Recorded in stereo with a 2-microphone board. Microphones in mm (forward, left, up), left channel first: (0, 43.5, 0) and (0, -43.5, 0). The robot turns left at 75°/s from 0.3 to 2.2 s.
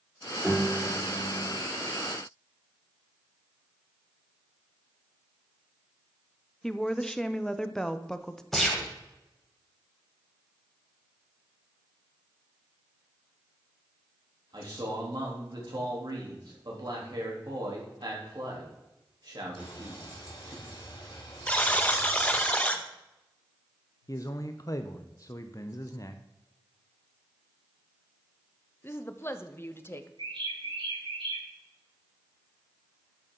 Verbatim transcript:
He wore the chamois leather belt buckled to I saw among the tall reeds a black-haired boy at play, shouted Peter. He is only a Claiborne, so he bends his neck. This is the pleasant view to take.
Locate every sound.
0.4 s a piano: 15° left, 4.5 m; by 1.6 s 75° right, 4.5 m
6.6 s a woman speaking: 5° left (ahead or behind), 0.7 m
8.5 s a gunshot: 5° left (ahead or behind), 2 m
14.5 s a man speaking: 55° right (ahead or behind), 3.5 m
19.6 s frying: 70° left (ahead or behind), 3 m
21.5 s a buzzer: 15° left (ahead or behind), 0.8 m
24.1 s a man speaking: 40° left (ahead or behind), 0.7 m
28.8 s a woman speaking: 30° left (ahead or behind), 0.8 m
30.2 s a bird: 75° right (ahead or behind), 4 m